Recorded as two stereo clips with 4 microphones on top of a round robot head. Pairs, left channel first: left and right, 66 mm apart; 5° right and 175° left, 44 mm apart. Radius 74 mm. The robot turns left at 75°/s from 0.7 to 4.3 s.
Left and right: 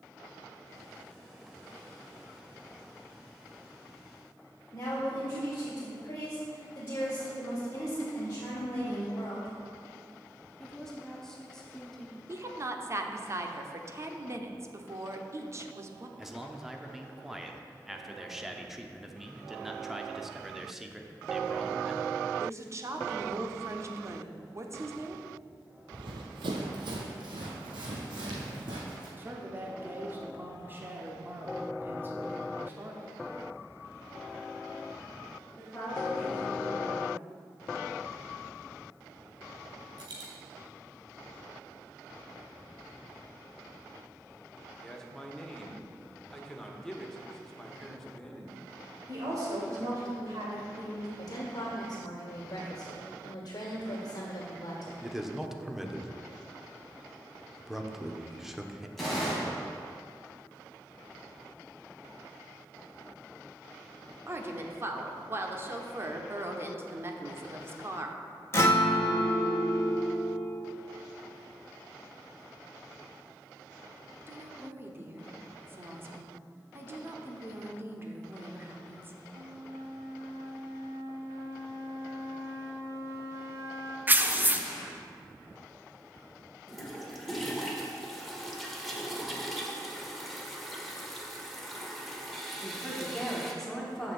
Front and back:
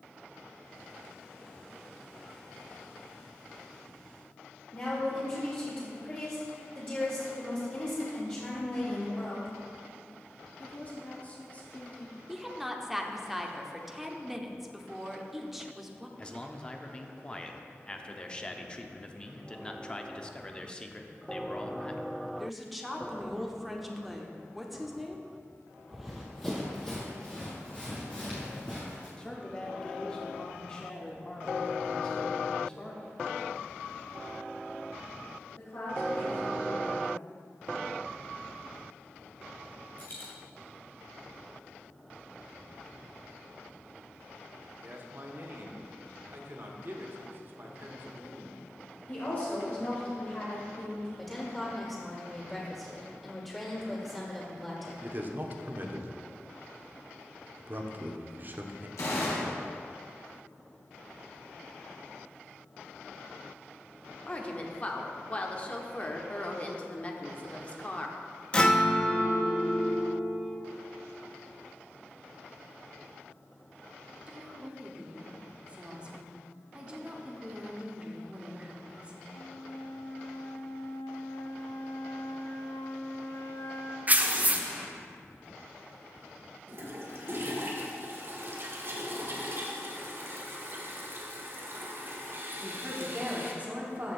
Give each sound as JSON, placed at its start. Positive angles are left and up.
{"t": 4.7, "sound": "a woman speaking", "azimuth_deg": 40, "distance_m": 2.0}
{"t": 10.6, "sound": "a woman speaking", "azimuth_deg": 15, "distance_m": 0.9}
{"t": 12.3, "sound": "a woman speaking", "azimuth_deg": -100, "distance_m": 0.9}
{"t": 16.2, "sound": "a man speaking", "azimuth_deg": -10, "distance_m": 0.9}
{"t": 22.4, "sound": "a woman speaking", "azimuth_deg": -95, "distance_m": 1.1}
{"t": 25.9, "sound": "running footsteps", "azimuth_deg": -95, "distance_m": 1.0}
{"t": 29.2, "sound": "a man speaking", "azimuth_deg": -65, "distance_m": 1.0}
{"t": 35.6, "sound": "a woman speaking", "azimuth_deg": 10, "distance_m": 3.0}
{"t": 40.0, "sound": "a dropped coin", "azimuth_deg": -60, "distance_m": 2.0}
{"t": 44.8, "sound": "a man speaking", "azimuth_deg": 170, "distance_m": 1.4}
{"t": 49.1, "sound": "a woman speaking", "azimuth_deg": -60, "distance_m": 2.5}
{"t": 51.2, "sound": "a woman speaking", "azimuth_deg": 75, "distance_m": 1.6}
{"t": 55.0, "sound": "a man speaking", "azimuth_deg": -175, "distance_m": 1.0}
{"t": 59.0, "sound": "a gunshot", "azimuth_deg": 5, "distance_m": 3.0}
{"t": 64.3, "sound": "a woman speaking", "azimuth_deg": -55, "distance_m": 1.0}
{"t": 68.5, "sound": "a guitar", "azimuth_deg": 55, "distance_m": 1.5}
{"t": 74.3, "sound": "a woman speaking", "azimuth_deg": -130, "distance_m": 1.3}
{"t": 79.3, "sound": "a flute", "azimuth_deg": -40, "distance_m": 0.9}
{"t": 84.1, "sound": "tearing paper", "azimuth_deg": -145, "distance_m": 0.8}
{"t": 86.7, "sound": "a toilet flushing", "azimuth_deg": 180, "distance_m": 1.6}
{"t": 92.6, "sound": "a woman speaking", "azimuth_deg": 170, "distance_m": 1.4}